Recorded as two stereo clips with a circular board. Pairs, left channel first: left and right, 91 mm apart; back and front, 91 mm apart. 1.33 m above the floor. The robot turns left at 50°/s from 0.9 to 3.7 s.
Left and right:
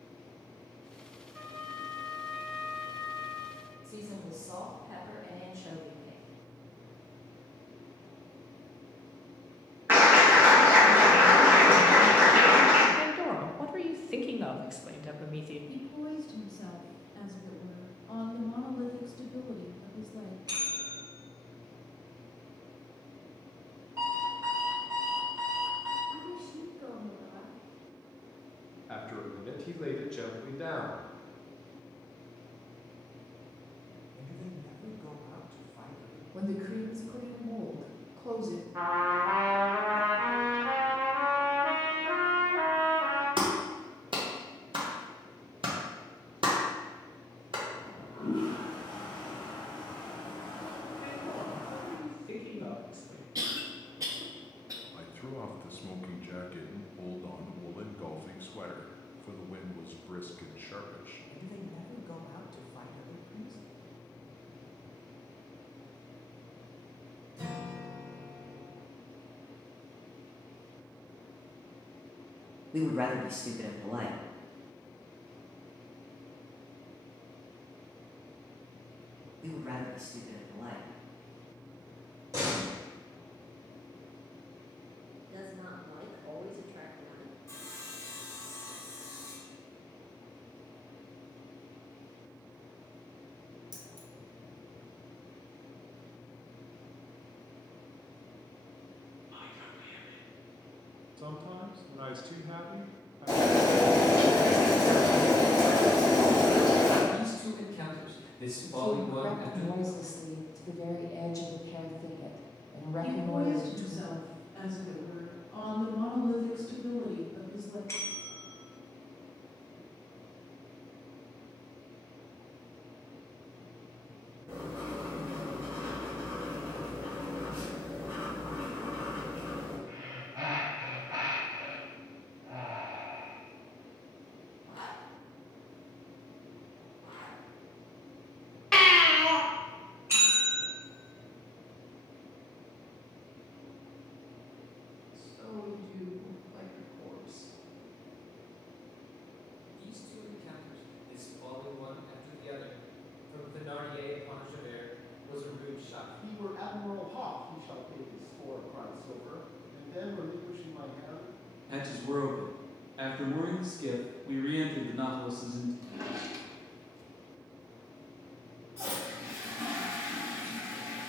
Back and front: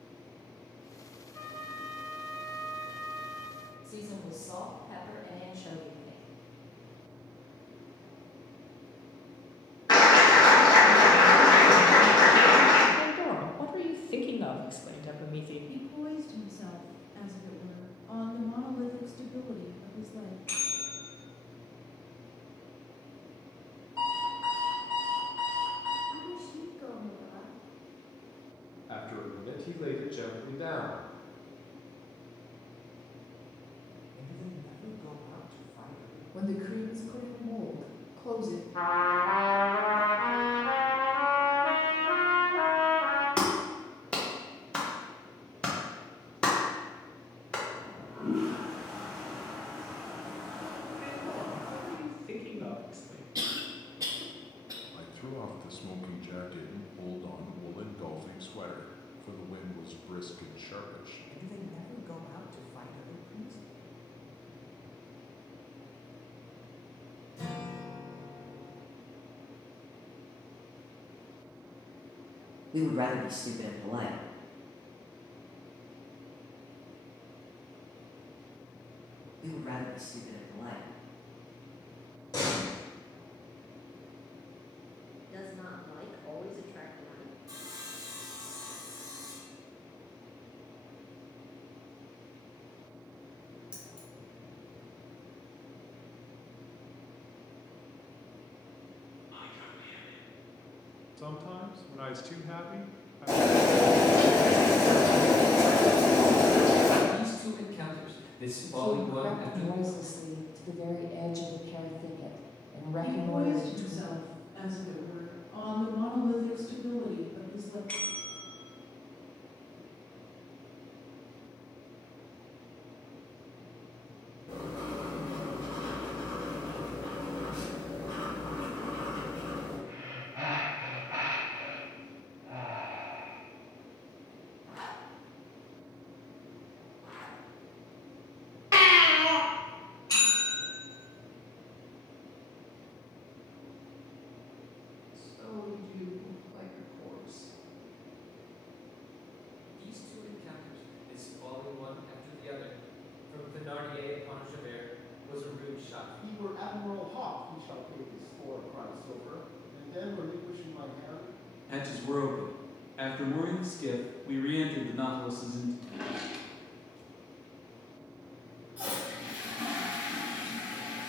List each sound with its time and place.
1.3 s a trumpet: 135° right, 1.8 m; by 3.7 s 105° left, 1.8 m
3.8 s a woman speaking: 135° right, 0.9 m
9.9 s a clap: 155° right, 1.3 m
12.9 s a woman speaking: 175° right, 0.6 m
15.7 s a woman speaking: 125° left, 0.8 m
20.5 s a bell: 120° right, 0.7 m
24.0 s an alarm clock: 50° right, 1.2 m
26.1 s a woman speaking: 125° right, 1.1 m
28.9 s a man speaking: 170° left, 0.7 m
34.2 s a man speaking: 160° left, 1.1 m
36.3 s a woman speaking: 140° right, 1.0 m
38.7 s a trumpet: 145° right, 0.9 m
43.4 s a clap: 100° right, 0.9 m
47.7 s a toilet flushing: 90° left, 0.9 m
51.0 s a woman speaking: 95° left, 1.4 m
53.4 s a cough: 45° right, 0.5 m
54.9 s a man speaking: 155° left, 0.6 m
61.3 s a man speaking: 125° left, 0.7 m
67.4 s a guitar: 125° right, 1.7 m
72.7 s a man speaking: 25° right, 0.5 m
79.4 s a man speaking: 140° right, 1.9 m
82.3 s a door slam: 135° right, 1.5 m
85.3 s a woman speaking: 100° right, 0.9 m
87.5 s sawing: 35° left, 0.7 m
93.7 s keys jangling: 75° right, 0.8 m
99.3 s whispering: 130° right, 1.9 m
101.2 s a man speaking: 85° right, 0.6 m
103.3 s boiling: 130° left, 1.8 m
107.1 s a man speaking: 130° left, 2 m
108.6 s a woman speaking: 135° left, 0.9 m
113.0 s a woman speaking: 155° left, 2 m
117.9 s a bell: 115° left, 0.6 m
124.5 s writing: 145° right, 1.8 m
129.9 s breathing: 50° right, 0.9 m
134.7 s a zipper: 90° left, 0.8 m
138.7 s a baby crying: 10° left, 1.1 m
140.1 s a bell: 145° right, 1.1 m
145.1 s a woman speaking: 170° right, 1.4 m
149.8 s a man speaking: 100° left, 1.8 m
156.0 s a man speaking: 35° right, 1.3 m
161.7 s a man speaking: 115° right, 1.2 m
165.8 s a drawer: 80° right, 0.6 m
168.8 s a toilet flushing: 60° right, 1.0 m